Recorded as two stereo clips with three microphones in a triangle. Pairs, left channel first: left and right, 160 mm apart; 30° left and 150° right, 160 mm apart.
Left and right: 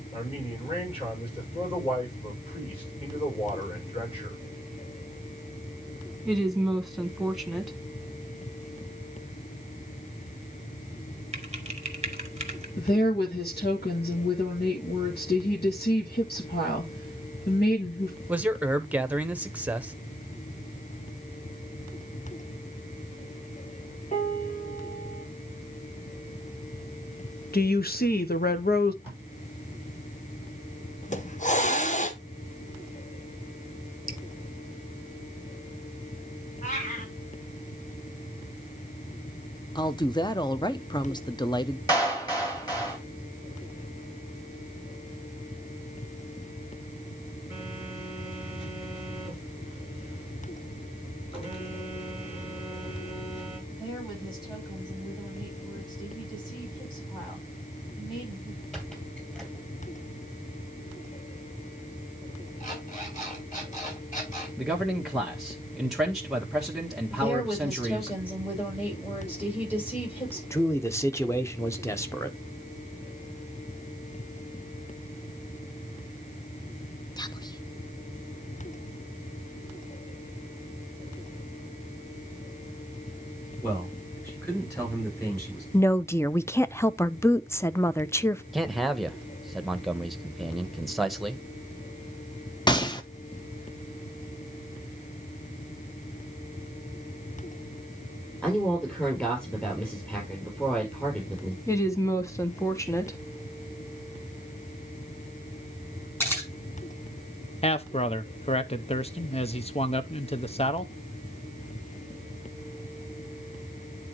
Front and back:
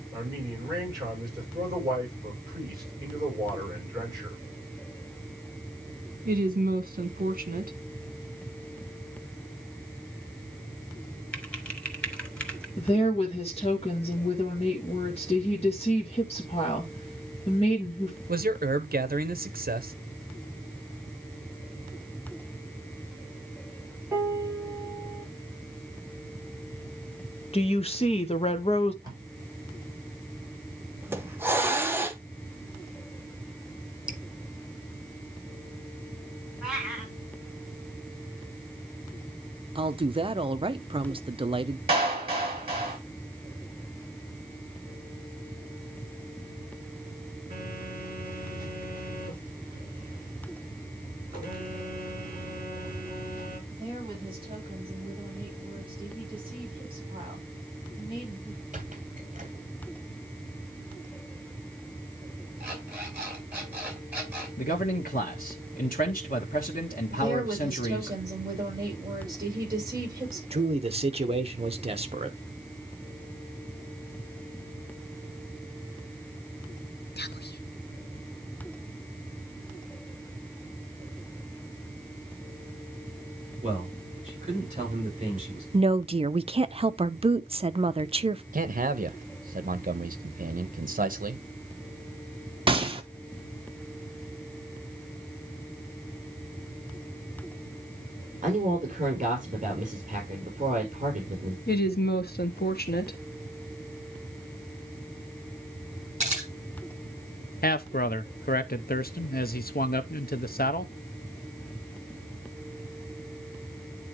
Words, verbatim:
Armenian rain charm is to throw the wife of a priest into the water and drench her. It is most unfortunate. There with his tokens and with ornate words did he deceive Hypsipyle, the maiden who... Was your herb gathering a success? Do you see the red rose? I'll do that all right, promised the delighted... There with his tokens and with ornate words did he deceive Hypsipyle, the maiden who... The governing class, entrenched by the precedent and power there of centuries... There with his tokens and with ornate words did he deceive Hypsipyle. Truly the situation was desperate. Well, she couldn't tell him the pain she was... No, dear, we can't help our boots, said Mother cheerfully. Can't have you, said Montgomery's companion concisely. I knew all the current gossip about Missus Packard before I had parted with him. It is most unfortunate. Half-brother, corrected Thurston as he swung up into the saddle.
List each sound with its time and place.
0.1 s a man speaking: 145° left, 5.5 m
6.2 s a woman speaking: straight behind, 1.5 m
11.3 s typing on a keyboard: 50° right, 1.1 m
12.8 s a woman speaking: 80° left, 1.6 m
18.3 s a man speaking: 170° right, 0.8 m
24.1 s a piano: 140° left, 2 m
27.5 s a woman speaking: 80° left, 1.0 m
29.0 s tape being pulled: 145° left, 4.5 m
31.0 s a hiss: 135° left, 0.9 m
34.1 s dripping: 65° right, 0.9 m
36.6 s a cat meowing: 125° left, 2.5 m
39.8 s a woman speaking: 155° left, 0.7 m
41.9 s a clap: 155° left, 3.5 m
47.5 s a phone buzzing: 145° left, 7.5 m
53.7 s a woman speaking: 155° left, 6 m
58.7 s a squeak: 175° left, 3 m
62.6 s an alarm clock: 130° left, 5 m
64.6 s a man speaking: straight ahead, 1.2 m
67.1 s a woman speaking: 145° left, 6 m
70.5 s a man speaking: 165° left, 1.0 m
77.2 s whispering: 25° left, 0.7 m
83.6 s a man speaking: 160° left, 6 m
85.7 s a woman speaking: 165° left, 0.5 m
88.5 s a man speaking: straight behind, 1.0 m
92.7 s a gunshot: 155° left, 0.9 m
98.4 s a man speaking: 170° left, 4 m
101.7 s a woman speaking: 20° left, 1.1 m
106.2 s a camera shutter: 165° left, 6 m
107.6 s a man speaking: 45° left, 0.7 m